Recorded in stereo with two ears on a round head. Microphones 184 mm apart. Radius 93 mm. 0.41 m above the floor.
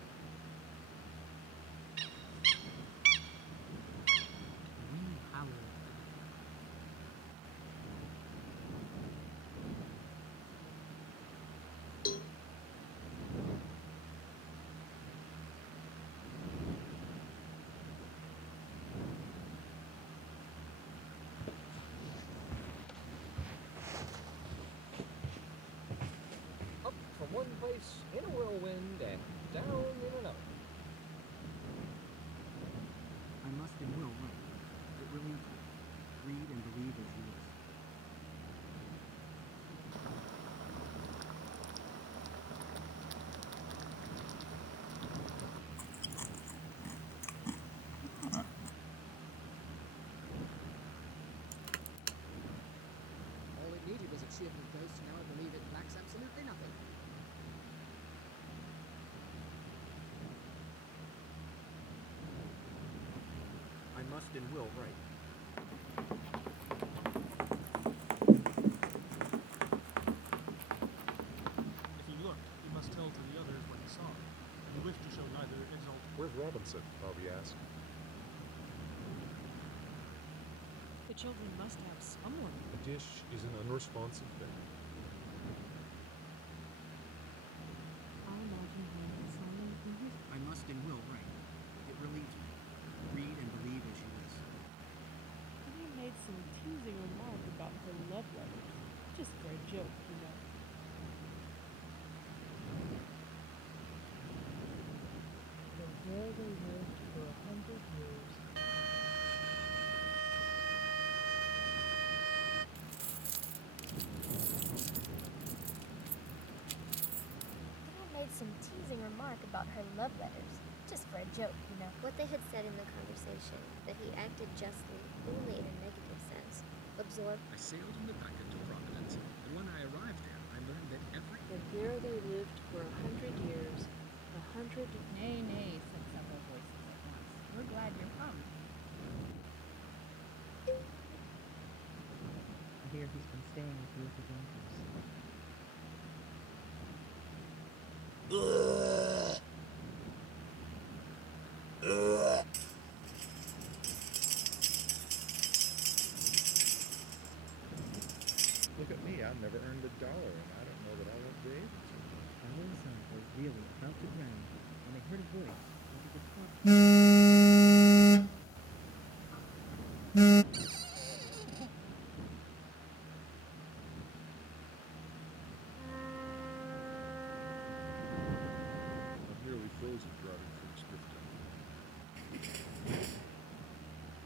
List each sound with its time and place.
2.0 s a bird: 60° right (ahead or behind)
4.8 s a man speaking: 60° right (ahead or behind)
12.1 s a cowbell: 45° left (ahead or behind)
21.4 s footsteps: 30° left (ahead or behind); by 27.5 s 50° right (ahead or behind)
26.8 s a man speaking: 30° right (ahead or behind)
33.4 s a man speaking: 15° right (ahead or behind)
39.9 s boiling: 60° right (ahead or behind)
45.7 s chewing: 10° left (ahead or behind)
51.5 s crushing: 50° right (ahead or behind)
53.6 s a man speaking: 55° right (ahead or behind)
63.9 s a man speaking: 10° left (ahead or behind)
65.6 s running footsteps: 10° left (ahead or behind); by 71.9 s 70° right (ahead or behind)
72.0 s a man speaking: 85° right
76.2 s a man speaking: 20° right (ahead or behind)
81.1 s a woman speaking: 70° right (ahead or behind)
82.7 s a man speaking: 25° right (ahead or behind)
88.3 s a woman speaking: 80° right
90.3 s a man speaking: 45° right (ahead or behind)
95.6 s a woman speaking: 10° right (ahead or behind)
105.8 s a woman speaking: 25° left (ahead or behind)
108.6 s a violin: 65° right (ahead or behind)
112.8 s keys jangling: 25° right (ahead or behind)
117.8 s a woman speaking: 15° left (ahead or behind)
122.0 s a woman speaking: 35° right (ahead or behind)
127.5 s a man speaking: 60° right (ahead or behind)
131.5 s a woman speaking: 5° right (ahead or behind)
135.1 s a woman speaking: 45° right (ahead or behind)
140.7 s a cowbell: 45° left (ahead or behind)
142.8 s a woman speaking: 5° left (ahead or behind)
148.3 s a scream: 25° right (ahead or behind)
152.5 s cutlery clinking: 70° right (ahead or behind)
158.8 s a man speaking: 60° right (ahead or behind)
162.4 s a man speaking: 45° right (ahead or behind)
165.5 s a phone buzzing: 15° left (ahead or behind)
170.5 s a cupboard door: 25° right (ahead or behind)
175.8 s a flute: 10° right (ahead or behind)
179.3 s a man speaking: 30° right (ahead or behind)
182.2 s a splash: 65° right (ahead or behind)